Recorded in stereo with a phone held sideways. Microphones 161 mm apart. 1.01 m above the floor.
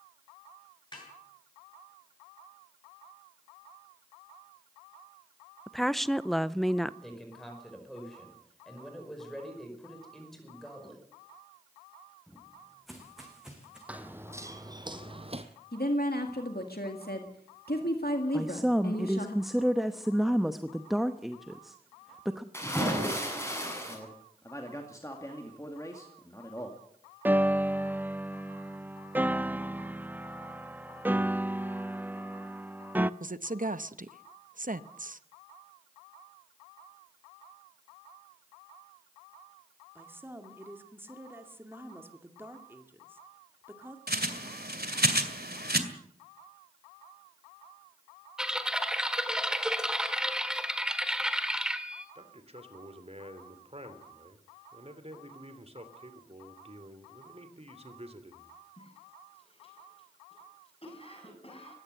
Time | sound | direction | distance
0.9 | a snare drum | 25° left (ahead or behind) | 9.5 m
5.7 | a woman speaking | centre (ahead or behind) | 0.6 m
7.0 | a man speaking | centre (ahead or behind) | 5 m
12.3 | footsteps | 5° left (ahead or behind) | 5.5 m
13.9 | running footsteps | 10° right (ahead or behind) | 2.0 m
15.7 | a woman speaking | 75° left (ahead or behind) | 1.8 m
18.3 | a woman speaking | centre (ahead or behind) | 0.9 m
22.5 | a splash | 15° left (ahead or behind) | 8 m
23.9 | a man speaking | 20° left (ahead or behind) | 2 m
27.2 | a piano | 10° right (ahead or behind) | 0.5 m
33.2 | a woman speaking | 55° right (ahead or behind) | 0.9 m
40.0 | a woman speaking | 15° right (ahead or behind) | 2.5 m
44.1 | a bird | 75° right (ahead or behind) | 2 m
48.4 | typing on a keyboard | 5° right (ahead or behind) | 1.6 m
52.1 | a man speaking | 40° right (ahead or behind) | 2.5 m
58.8 | a cough | 35° left (ahead or behind) | 8 m